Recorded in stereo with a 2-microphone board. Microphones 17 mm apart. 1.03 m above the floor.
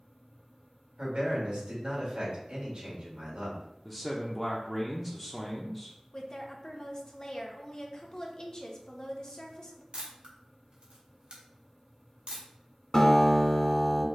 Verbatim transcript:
Her barrenness did not affect any change in my love. The seven black rains of swains, with their uppermost layer only a couple of inches below the surface.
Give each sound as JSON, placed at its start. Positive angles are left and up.
{"t": 1.0, "sound": "a man speaking", "side_deg": -60, "distance_m": 2.0}
{"t": 3.9, "sound": "a man speaking", "side_deg": 15, "distance_m": 0.5}
{"t": 6.1, "sound": "a woman speaking", "side_deg": 40, "distance_m": 0.7}
{"t": 9.9, "sound": "a camera shutter", "side_deg": -60, "distance_m": 1.1}
{"t": 12.9, "sound": "a guitar", "side_deg": 30, "distance_m": 1.3}